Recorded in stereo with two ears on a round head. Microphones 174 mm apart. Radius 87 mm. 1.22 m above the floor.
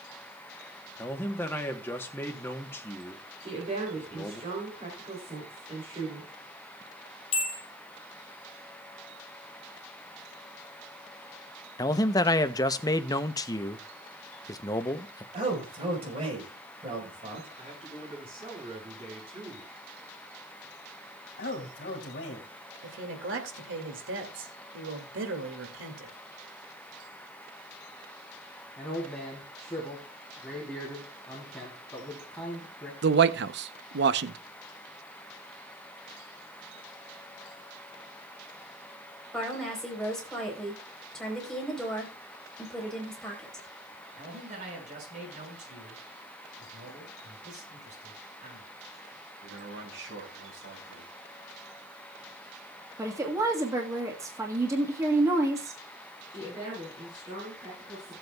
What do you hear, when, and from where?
1.0 s a man speaking: 10° left (ahead or behind), 1.1 m
3.4 s a woman speaking: 35° right (ahead or behind), 3.5 m
7.3 s a bell: 35° left (ahead or behind), 1.5 m
11.8 s a man speaking: 20° left (ahead or behind), 0.7 m
15.3 s a man speaking: 30° right (ahead or behind), 4.5 m
17.6 s a man speaking: 35° right (ahead or behind), 7.5 m
21.4 s a man speaking: 60° left (ahead or behind), 2.5 m
22.8 s a woman speaking: 80° right, 2.5 m
28.8 s a man speaking: 5° left (ahead or behind), 3 m
33.0 s a man speaking: 65° right (ahead or behind), 0.7 m
39.3 s a woman speaking: 5° left (ahead or behind), 4 m
44.1 s a man speaking: 40° right (ahead or behind), 6 m
49.4 s a man speaking: 75° right (ahead or behind), 4.5 m
53.0 s a woman speaking: 20° right (ahead or behind), 1.5 m
56.3 s a woman speaking: 20° right (ahead or behind), 8.5 m